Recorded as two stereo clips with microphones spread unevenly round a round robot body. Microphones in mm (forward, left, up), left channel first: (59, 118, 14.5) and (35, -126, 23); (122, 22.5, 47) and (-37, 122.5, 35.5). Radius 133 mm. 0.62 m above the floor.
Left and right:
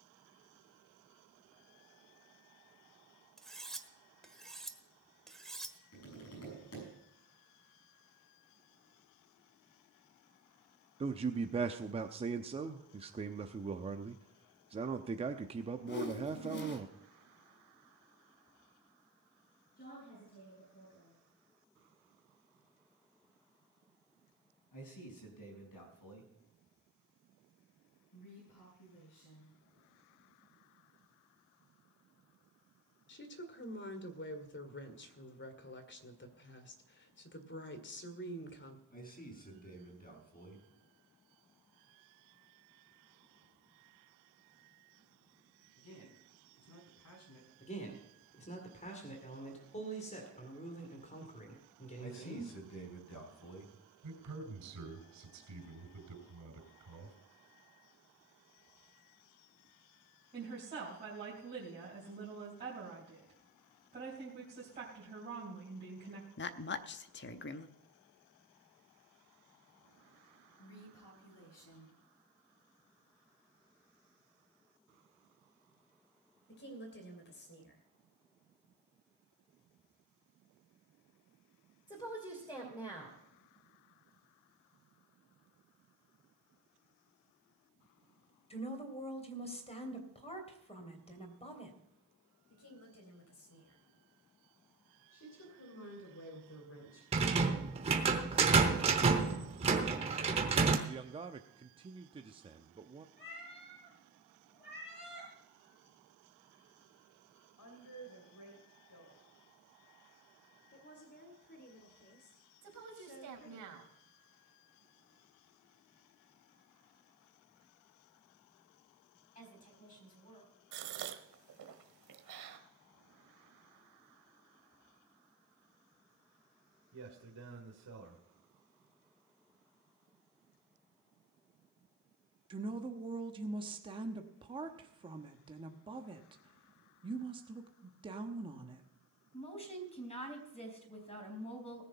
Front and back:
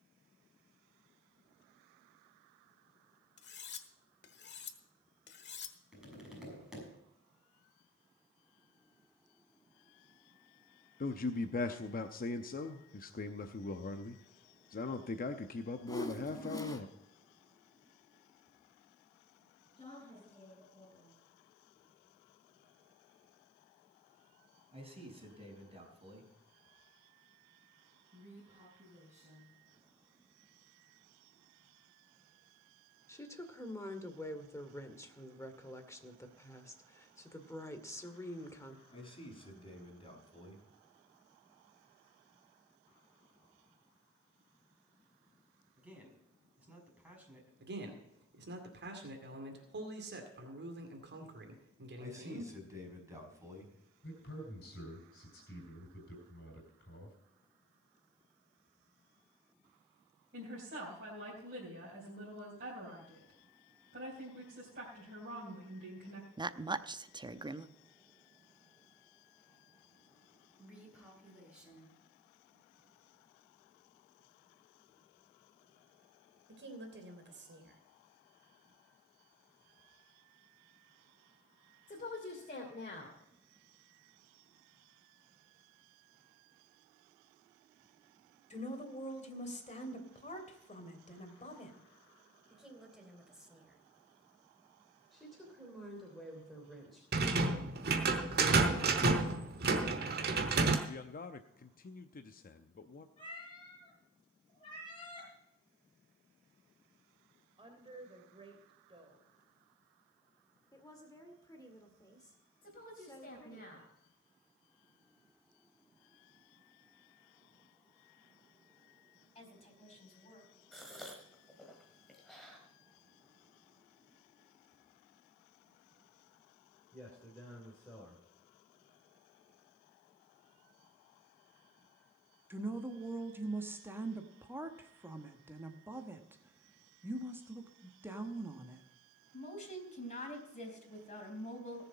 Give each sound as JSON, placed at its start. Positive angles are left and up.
{"t": 3.4, "sound": "cutlery clinking", "azimuth_deg": -5, "distance_m": 1.4}
{"t": 5.9, "sound": "tapping", "azimuth_deg": 60, "distance_m": 6.5}
{"t": 11.0, "sound": "a man speaking", "azimuth_deg": -35, "distance_m": 0.8}
{"t": 15.9, "sound": "a whoosh", "azimuth_deg": 40, "distance_m": 1.6}
{"t": 19.8, "sound": "a woman speaking", "azimuth_deg": 30, "distance_m": 8.0}
{"t": 24.7, "sound": "a man speaking", "azimuth_deg": 85, "distance_m": 5.0}
{"t": 28.1, "sound": "a woman speaking", "azimuth_deg": 75, "distance_m": 6.5}
{"t": 33.1, "sound": "a woman speaking", "azimuth_deg": 45, "distance_m": 2.0}
{"t": 38.9, "sound": "a man speaking", "azimuth_deg": 30, "distance_m": 5.5}
{"t": 45.8, "sound": "a man speaking", "azimuth_deg": 65, "distance_m": 6.0}
{"t": 47.6, "sound": "a man speaking", "azimuth_deg": 145, "distance_m": 2.5}
{"t": 52.0, "sound": "a man speaking", "azimuth_deg": 75, "distance_m": 5.5}
{"t": 54.0, "sound": "a man speaking", "azimuth_deg": -85, "distance_m": 4.5}
{"t": 60.3, "sound": "a woman speaking", "azimuth_deg": -160, "distance_m": 3.5}
{"t": 66.4, "sound": "a woman speaking", "azimuth_deg": 95, "distance_m": 0.8}
{"t": 70.6, "sound": "a woman speaking", "azimuth_deg": 60, "distance_m": 7.5}
{"t": 76.5, "sound": "a woman speaking", "azimuth_deg": 135, "distance_m": 3.0}
{"t": 81.9, "sound": "a woman speaking", "azimuth_deg": 10, "distance_m": 3.0}
{"t": 88.5, "sound": "a woman speaking", "azimuth_deg": 20, "distance_m": 3.0}
{"t": 92.5, "sound": "a woman speaking", "azimuth_deg": 60, "distance_m": 3.5}
{"t": 95.1, "sound": "a woman speaking", "azimuth_deg": 55, "distance_m": 3.0}
{"t": 97.1, "sound": "a rattle", "azimuth_deg": -165, "distance_m": 0.9}
{"t": 100.9, "sound": "a man speaking", "azimuth_deg": -35, "distance_m": 0.7}
{"t": 103.2, "sound": "a cat meowing", "azimuth_deg": 35, "distance_m": 6.5}
{"t": 107.6, "sound": "a woman speaking", "azimuth_deg": 85, "distance_m": 2.5}
{"t": 110.7, "sound": "a woman speaking", "azimuth_deg": 40, "distance_m": 2.0}
{"t": 112.6, "sound": "a woman speaking", "azimuth_deg": -85, "distance_m": 3.5}
{"t": 119.3, "sound": "a woman speaking", "azimuth_deg": 25, "distance_m": 5.5}
{"t": 120.7, "sound": "a gasp", "azimuth_deg": -120, "distance_m": 1.3}
{"t": 126.9, "sound": "a man speaking", "azimuth_deg": -115, "distance_m": 2.0}
{"t": 132.5, "sound": "a woman speaking", "azimuth_deg": -150, "distance_m": 1.1}
{"t": 139.3, "sound": "a woman speaking", "azimuth_deg": 20, "distance_m": 4.0}